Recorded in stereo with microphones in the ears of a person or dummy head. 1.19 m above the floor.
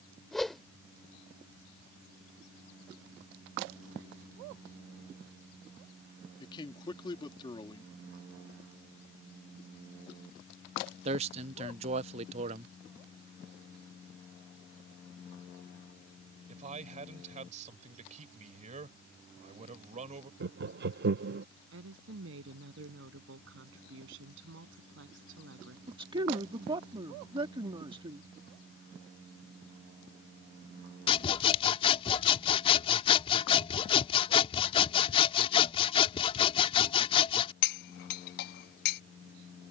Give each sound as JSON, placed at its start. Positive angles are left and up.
{"t": 0.3, "sound": "a whoosh", "side_deg": 0}
{"t": 6.4, "sound": "a man speaking", "side_deg": 25}
{"t": 11.1, "sound": "a man speaking", "side_deg": -35}
{"t": 16.5, "sound": "a man speaking", "side_deg": -40}
{"t": 20.4, "sound": "laughter", "side_deg": -55}
{"t": 21.7, "sound": "a woman speaking", "side_deg": -75}
{"t": 25.9, "sound": "a man speaking", "side_deg": -25}
{"t": 31.1, "sound": "sawing", "side_deg": 30}
{"t": 37.6, "sound": "cutlery clinking", "side_deg": 60}